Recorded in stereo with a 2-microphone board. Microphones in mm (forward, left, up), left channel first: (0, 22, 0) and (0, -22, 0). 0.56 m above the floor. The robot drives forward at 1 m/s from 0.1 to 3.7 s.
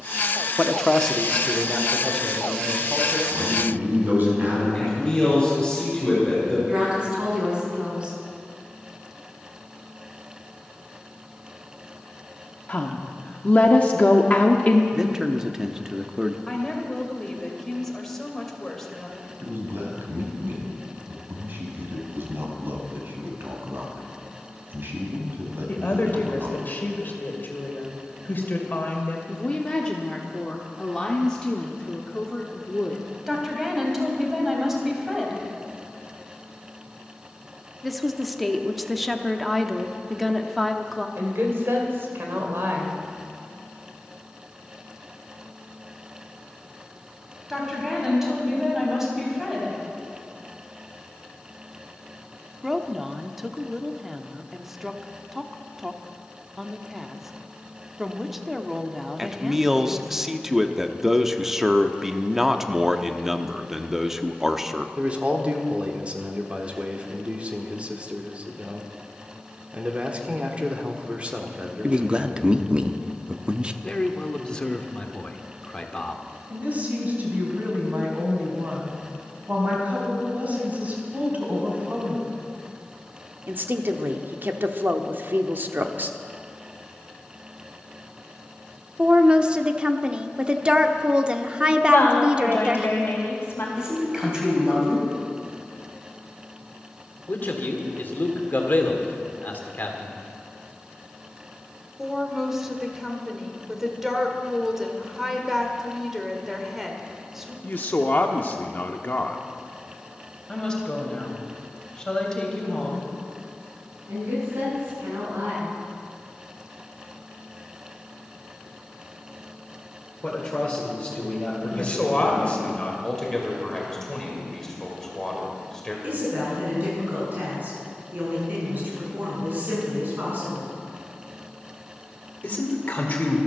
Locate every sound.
0.6 s a man speaking: 15° left (ahead or behind), 0.6 m; by 3.2 s 5° left (ahead or behind), 3 m
3.3 s a man speaking: 50° right (ahead or behind), 5 m; by 4.7 s 45° right (ahead or behind), 5.5 m
4.8 s a man speaking: 20° left (ahead or behind), 6.5 m
6.7 s a woman speaking: 25° right (ahead or behind), 5.5 m
12.7 s a woman speaking: 35° left (ahead or behind), 0.9 m
14.9 s a man speaking: 15° right (ahead or behind), 0.8 m
16.5 s a woman speaking: 10° left (ahead or behind), 2.5 m
19.4 s a man speaking: 50° right (ahead or behind), 3.5 m
25.7 s a woman speaking: 45° left (ahead or behind), 2.5 m
29.3 s a woman speaking: 20° left (ahead or behind), 1.1 m
33.3 s a woman speaking: 10° right (ahead or behind), 3 m
37.8 s a woman speaking: centre (ahead or behind), 1.0 m
41.2 s a woman speaking: 60° right (ahead or behind), 2.5 m
47.5 s a woman speaking: 10° right (ahead or behind), 4.5 m
52.6 s a woman speaking: 5° right (ahead or behind), 0.9 m
59.2 s a man speaking: 10° right (ahead or behind), 0.7 m
65.0 s a man speaking: 30° right (ahead or behind), 1.5 m
71.8 s a man speaking: 25° right (ahead or behind), 0.7 m
73.8 s a man speaking: 20° left (ahead or behind), 1.3 m
76.5 s a woman speaking: 35° right (ahead or behind), 4 m
83.5 s a woman speaking: 50° right (ahead or behind), 1.0 m
89.0 s a woman speaking: 25° right (ahead or behind), 0.9 m
91.9 s a woman speaking: 45° left (ahead or behind), 3 m
93.8 s a man speaking: 20° right (ahead or behind), 3 m
97.3 s a man speaking: 45° left (ahead or behind), 2 m
102.0 s a woman speaking: 10° right (ahead or behind), 1.6 m
107.6 s a man speaking: 40° left (ahead or behind), 0.9 m
110.5 s a woman speaking: 15° left (ahead or behind), 3 m
114.1 s a woman speaking: 75° right (ahead or behind), 7.5 m
120.2 s a man speaking: 30° left (ahead or behind), 2.5 m
121.7 s a man speaking: 30° left (ahead or behind), 3 m
123.0 s a man speaking: 10° left (ahead or behind), 3 m
126.0 s a woman speaking: 45° right (ahead or behind), 7.5 m
132.4 s a man speaking: 40° left (ahead or behind), 2.0 m